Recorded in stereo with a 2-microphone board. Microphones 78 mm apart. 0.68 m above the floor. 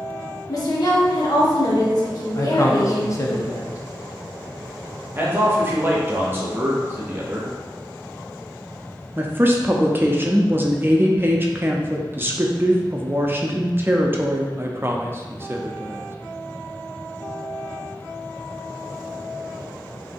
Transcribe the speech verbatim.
Mister Young had also noted his peculiarity. I promise he said it. Hands off if you like, John Silver, said the other. My first publication was an eighty-page pamphlet descriptive of Washington Territory. I promise, he said it.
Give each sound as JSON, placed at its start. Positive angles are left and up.
{"t": 0.5, "sound": "a woman speaking", "side_deg": 45, "distance_m": 1.5}
{"t": 2.4, "sound": "a man speaking", "side_deg": 40, "distance_m": 0.7}
{"t": 5.2, "sound": "a man speaking", "side_deg": -30, "distance_m": 0.9}
{"t": 9.2, "sound": "a woman speaking", "side_deg": -25, "distance_m": 0.5}
{"t": 14.6, "sound": "a man speaking", "side_deg": -30, "distance_m": 0.5}